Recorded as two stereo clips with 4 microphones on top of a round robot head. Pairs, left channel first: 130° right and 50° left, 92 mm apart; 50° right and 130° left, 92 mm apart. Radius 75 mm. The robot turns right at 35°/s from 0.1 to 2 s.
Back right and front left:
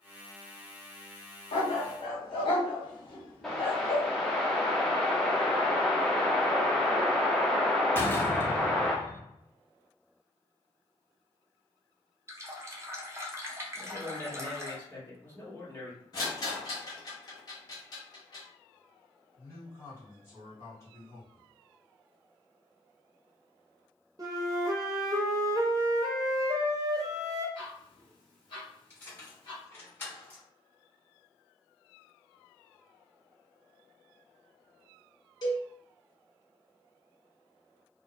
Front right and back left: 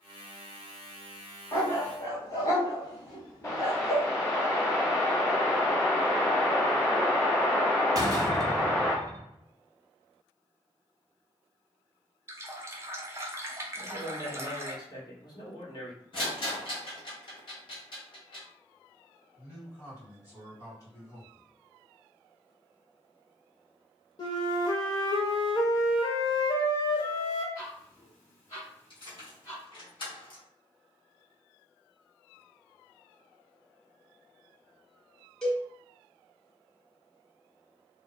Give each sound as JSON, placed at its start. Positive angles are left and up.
{"t": 1.5, "sound": "a dog barking", "azimuth_deg": -115, "distance_m": 1.0}
{"t": 3.4, "sound": "a whoosh", "azimuth_deg": -45, "distance_m": 1.3}
{"t": 8.0, "sound": "a door slam", "azimuth_deg": 170, "distance_m": 0.6}
{"t": 12.3, "sound": "a running tap", "azimuth_deg": 90, "distance_m": 0.6}
{"t": 13.8, "sound": "a man speaking", "azimuth_deg": -70, "distance_m": 1.3}
{"t": 16.1, "sound": "a rattle", "azimuth_deg": -85, "distance_m": 1.0}
{"t": 19.4, "sound": "a man speaking", "azimuth_deg": -85, "distance_m": 1.9}
{"t": 24.2, "sound": "a flute", "azimuth_deg": -5, "distance_m": 0.5}
{"t": 27.6, "sound": "ticking", "azimuth_deg": -100, "distance_m": 1.5}
{"t": 28.9, "sound": "keys jangling", "azimuth_deg": -65, "distance_m": 1.4}
{"t": 35.4, "sound": "a cowbell", "azimuth_deg": -125, "distance_m": 1.8}